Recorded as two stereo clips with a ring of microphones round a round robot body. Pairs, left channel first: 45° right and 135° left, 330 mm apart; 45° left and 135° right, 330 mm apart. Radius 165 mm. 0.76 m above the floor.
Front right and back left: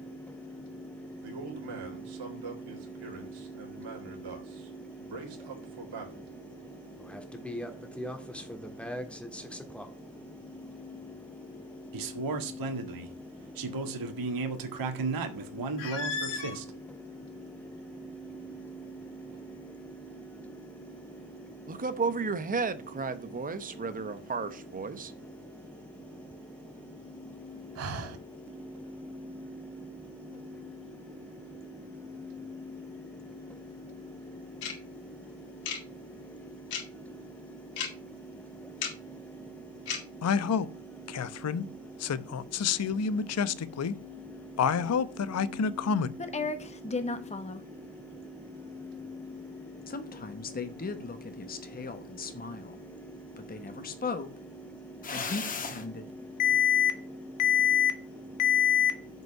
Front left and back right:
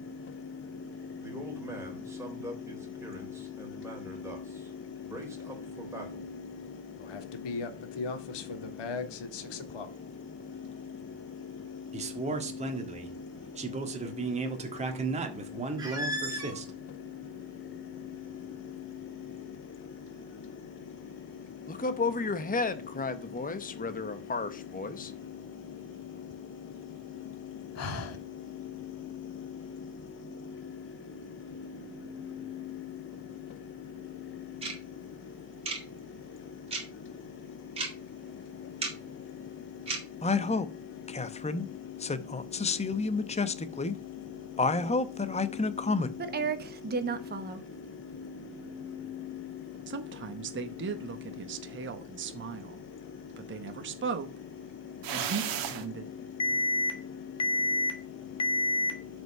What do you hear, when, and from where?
1.2 s a man speaking: 145° left, 3.5 m
7.0 s a man speaking: 40° left, 1.6 m
11.9 s a man speaking: 155° left, 1.7 m
15.8 s a squeak: 55° right, 3 m
21.7 s a man speaking: 90° left, 0.9 m
27.8 s breathing: 90° left, 1.2 m
34.6 s ticking: 65° right, 3.5 m
40.2 s a man speaking: 20° right, 0.7 m
46.2 s a woman speaking: 100° right, 1.1 m
49.9 s a woman speaking: 95° right, 1.0 m
55.0 s a whoosh: 110° right, 1.4 m
56.4 s an alarm: 30° right, 1.3 m